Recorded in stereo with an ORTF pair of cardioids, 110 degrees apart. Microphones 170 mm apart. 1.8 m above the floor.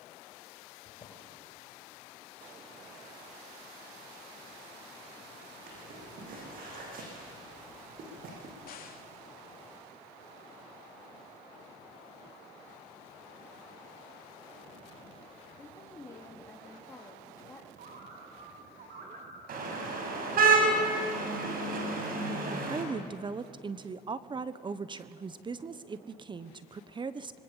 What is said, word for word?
Developed into the operatic overture whose business it became to prepare the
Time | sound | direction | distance
0.8 | a drawer | 35° left | 6 m
5.7 | footsteps | 60° right | 7.5 m
8.6 | a crack | 60° left | 3.5 m
15.6 | a woman speaking | 15° left | 3 m
17.8 | a bird | 60° right | 6 m
19.5 | a car horn | 60° right | 6 m
22.5 | a woman speaking | 30° right | 1.1 m